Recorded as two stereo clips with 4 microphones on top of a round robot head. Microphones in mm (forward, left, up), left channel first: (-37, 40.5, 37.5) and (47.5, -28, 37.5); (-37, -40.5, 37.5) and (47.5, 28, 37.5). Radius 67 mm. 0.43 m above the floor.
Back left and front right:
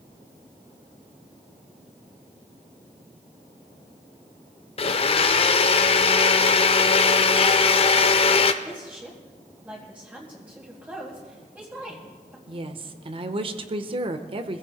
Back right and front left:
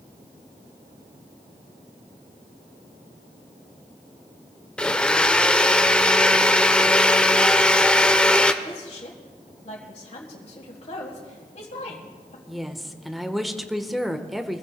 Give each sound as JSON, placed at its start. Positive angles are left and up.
{"t": 4.8, "sound": "a blender", "azimuth_deg": 140, "distance_m": 0.8}
{"t": 8.6, "sound": "a woman speaking", "azimuth_deg": -115, "distance_m": 2.5}
{"t": 12.5, "sound": "a woman speaking", "azimuth_deg": -50, "distance_m": 1.1}